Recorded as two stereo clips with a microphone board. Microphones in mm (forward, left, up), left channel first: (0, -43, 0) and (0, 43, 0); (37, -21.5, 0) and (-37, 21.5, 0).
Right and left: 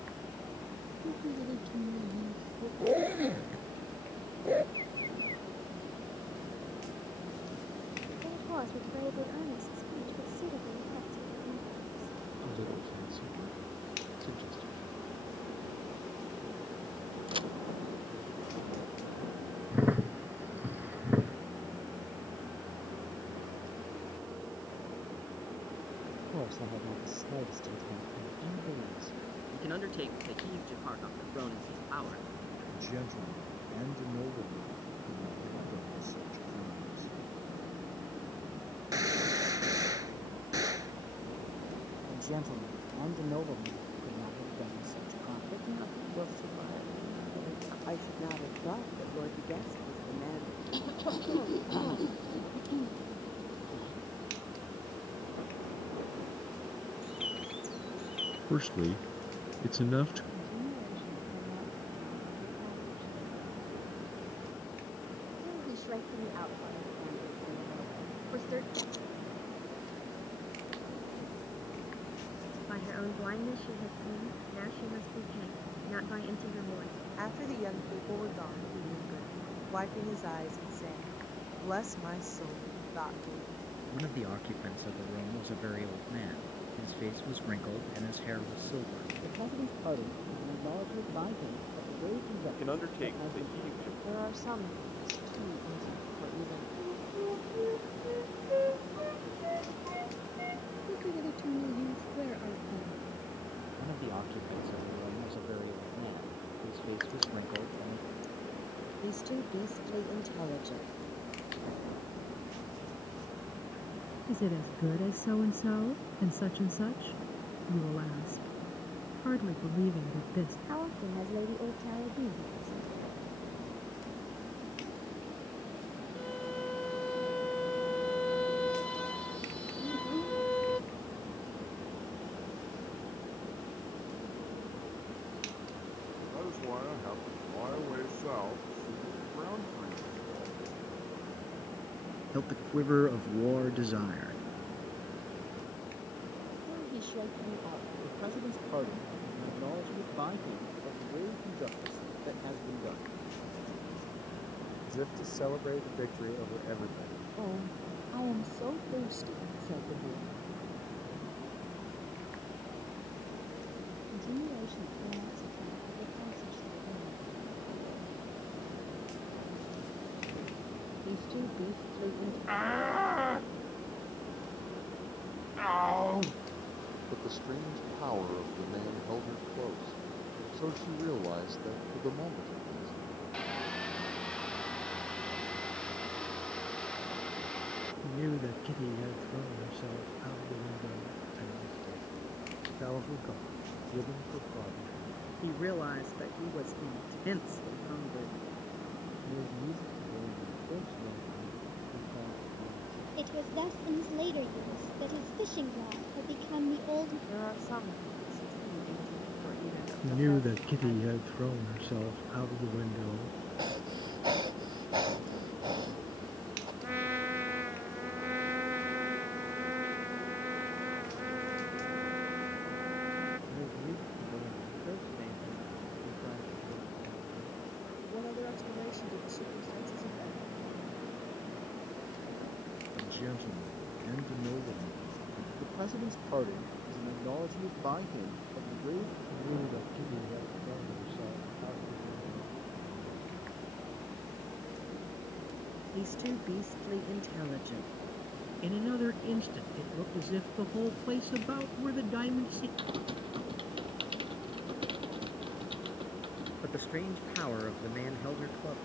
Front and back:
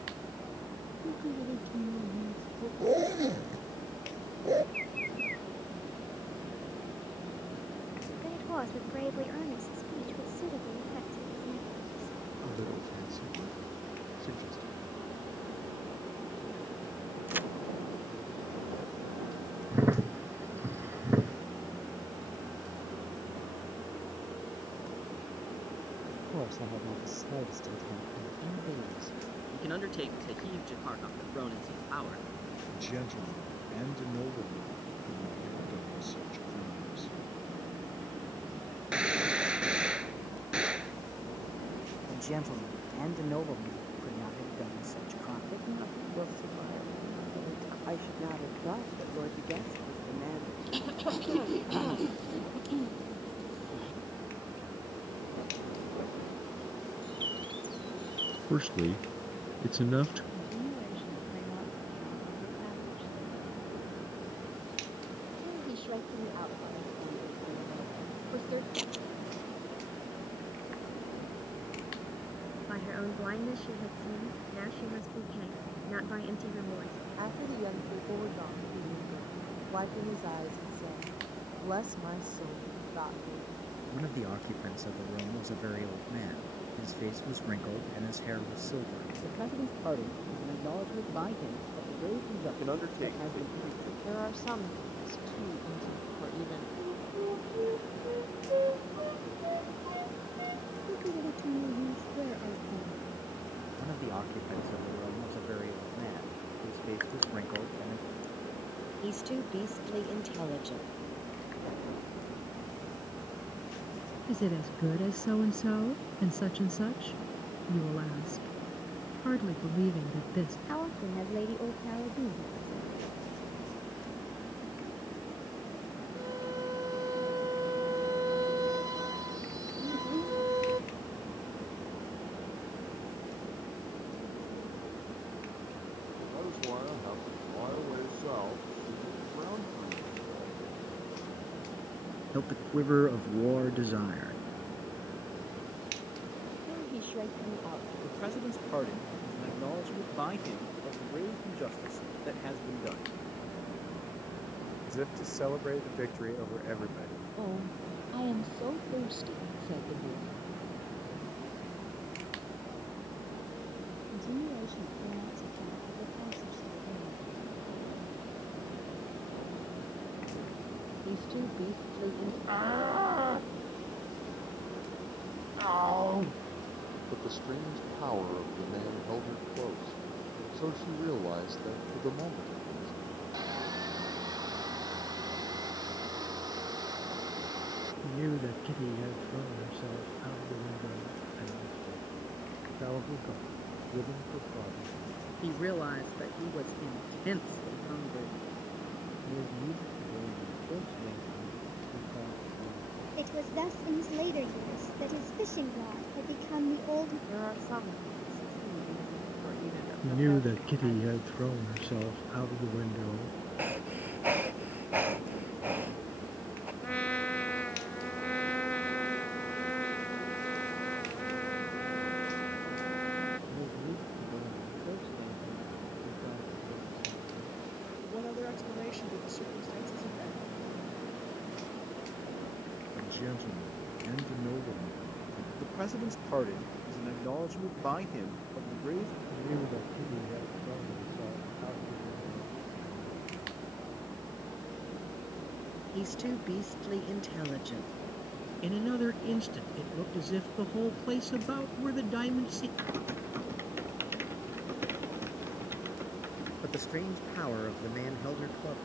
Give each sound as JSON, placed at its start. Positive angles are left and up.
{"t": 1.0, "sound": "a woman speaking", "azimuth_deg": 85}
{"t": 2.8, "sound": "a zipper", "azimuth_deg": 150}
{"t": 4.7, "sound": "a bird", "azimuth_deg": -110}
{"t": 8.2, "sound": "a woman speaking", "azimuth_deg": 50}
{"t": 12.4, "sound": "a man speaking", "azimuth_deg": 105}
{"t": 17.3, "sound": "a crack", "azimuth_deg": 80}
{"t": 19.7, "sound": "a crack", "azimuth_deg": 135}
{"t": 26.1, "sound": "a woman speaking", "azimuth_deg": 110}
{"t": 28.1, "sound": "a man speaking", "azimuth_deg": 120}
{"t": 29.5, "sound": "a man speaking", "azimuth_deg": 80}
{"t": 32.6, "sound": "a man speaking", "azimuth_deg": 55}
{"t": 38.9, "sound": "a gunshot", "azimuth_deg": 75}
{"t": 42.1, "sound": "a man speaking", "azimuth_deg": 55}
{"t": 45.5, "sound": "a woman speaking", "azimuth_deg": 125}
{"t": 47.9, "sound": "a woman speaking", "azimuth_deg": -150}
{"t": 50.6, "sound": "throat clearing", "azimuth_deg": -120}
{"t": 57.0, "sound": "a bird", "azimuth_deg": 170}
{"t": 58.5, "sound": "a man speaking", "azimuth_deg": -155}
{"t": 60.3, "sound": "a woman speaking", "azimuth_deg": 50}
{"t": 65.4, "sound": "a woman speaking", "azimuth_deg": 135}
{"t": 68.7, "sound": "scissors", "azimuth_deg": -125}
{"t": 72.7, "sound": "a woman speaking", "azimuth_deg": -140}
{"t": 77.2, "sound": "a woman speaking", "azimuth_deg": 175}
{"t": 83.9, "sound": "a man speaking", "azimuth_deg": 145}
{"t": 89.2, "sound": "a man speaking", "azimuth_deg": 80}
{"t": 92.5, "sound": "a man speaking", "azimuth_deg": -160}
{"t": 94.0, "sound": "a woman speaking", "azimuth_deg": 50}
{"t": 96.8, "sound": "a flute", "azimuth_deg": 140}
{"t": 100.9, "sound": "a woman speaking", "azimuth_deg": -165}
{"t": 103.8, "sound": "a man speaking", "azimuth_deg": 95}
{"t": 107.0, "sound": "crushing", "azimuth_deg": 170}
{"t": 109.0, "sound": "a woman speaking", "azimuth_deg": -125}
{"t": 114.3, "sound": "a woman speaking", "azimuth_deg": -100}
{"t": 120.7, "sound": "a woman speaking", "azimuth_deg": 40}
{"t": 126.1, "sound": "a violin", "azimuth_deg": -165}
{"t": 129.8, "sound": "a child speaking", "azimuth_deg": -165}
{"t": 136.3, "sound": "a man speaking", "azimuth_deg": 155}
{"t": 142.3, "sound": "a man speaking", "azimuth_deg": 145}
{"t": 146.7, "sound": "a woman speaking", "azimuth_deg": 80}
{"t": 148.0, "sound": "a man speaking", "azimuth_deg": 60}
{"t": 154.9, "sound": "a man speaking", "azimuth_deg": -125}
{"t": 157.4, "sound": "a woman speaking", "azimuth_deg": 135}
{"t": 164.1, "sound": "a woman speaking", "azimuth_deg": 115}
{"t": 171.1, "sound": "a woman speaking", "azimuth_deg": 120}
{"t": 172.5, "sound": "a shout", "azimuth_deg": 175}
{"t": 177.1, "sound": "a man speaking", "azimuth_deg": 120}
{"t": 183.3, "sound": "sawing", "azimuth_deg": -170}
{"t": 188.0, "sound": "a man speaking", "azimuth_deg": -160}
{"t": 192.6, "sound": "a man speaking", "azimuth_deg": -175}
{"t": 195.4, "sound": "a woman speaking", "azimuth_deg": -80}
{"t": 199.2, "sound": "a man speaking", "azimuth_deg": 80}
{"t": 203.2, "sound": "a woman speaking", "azimuth_deg": 95}
{"t": 207.3, "sound": "a woman speaking", "azimuth_deg": -145}
{"t": 210.0, "sound": "a man speaking", "azimuth_deg": 110}
{"t": 213.6, "sound": "breathing", "azimuth_deg": 85}
{"t": 216.8, "sound": "a trumpet", "azimuth_deg": 35}
{"t": 223.5, "sound": "a man speaking", "azimuth_deg": 155}
{"t": 228.0, "sound": "a woman speaking", "azimuth_deg": -125}
{"t": 232.9, "sound": "a man speaking", "azimuth_deg": 125}
{"t": 235.6, "sound": "a man speaking", "azimuth_deg": 60}
{"t": 239.3, "sound": "a man speaking", "azimuth_deg": 95}
{"t": 245.9, "sound": "a woman speaking", "azimuth_deg": 65}
{"t": 248.6, "sound": "a man speaking", "azimuth_deg": 70}
{"t": 252.8, "sound": "typing on a keyboard", "azimuth_deg": 90}
{"t": 256.6, "sound": "a man speaking", "azimuth_deg": -40}